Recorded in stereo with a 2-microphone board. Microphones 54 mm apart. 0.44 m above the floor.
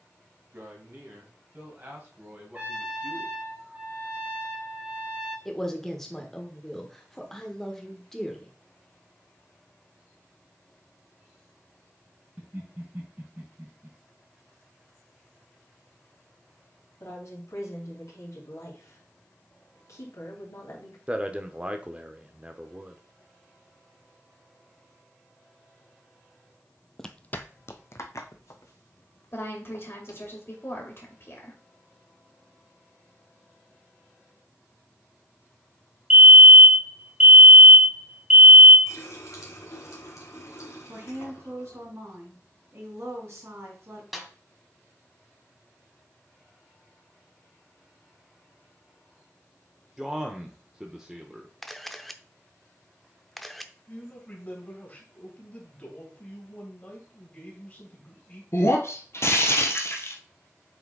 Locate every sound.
0.5 s a man speaking: 55° right (ahead or behind), 3.5 m; by 3.4 s 15° right (ahead or behind), 2.5 m
2.5 s a trumpet: 25° right (ahead or behind), 4 m
5.5 s a man speaking: 5° left (ahead or behind), 1.3 m
12.4 s laughter: 30° right (ahead or behind), 5 m
17.0 s a woman speaking: 65° left (ahead or behind), 3 m
21.1 s a man speaking: 25° right (ahead or behind), 0.8 m
27.0 s footsteps: 5° left (ahead or behind), 0.6 m; by 30.3 s 80° left, 3 m
29.3 s a woman speaking: 45° left (ahead or behind), 2.5 m
36.1 s a fire alarm: 15° right (ahead or behind), 1.9 m
38.9 s a running tap: 70° left (ahead or behind), 2.5 m
40.9 s a woman speaking: 50° right (ahead or behind), 3.5 m
44.1 s a snare drum: centre (ahead or behind), 1.3 m
50.0 s a man speaking: 10° right (ahead or behind), 0.9 m
51.6 s a camera shutter: centre (ahead or behind), 0.5 m
53.9 s a man speaking: 30° left (ahead or behind), 3 m
58.5 s breaking glass: 50° left (ahead or behind), 1.3 m